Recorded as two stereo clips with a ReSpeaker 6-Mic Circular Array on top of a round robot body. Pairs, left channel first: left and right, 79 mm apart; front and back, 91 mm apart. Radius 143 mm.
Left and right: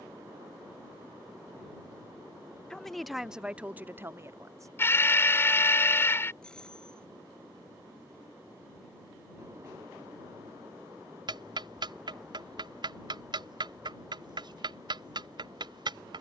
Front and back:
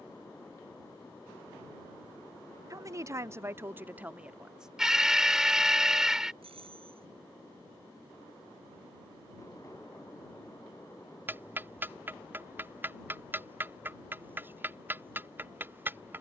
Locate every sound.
2.7 s a woman speaking: 170° left; by 4.7 s 100° right
4.8 s an alarm: 100° left
6.4 s a doorbell: 170° left
11.3 s ticking: 110° right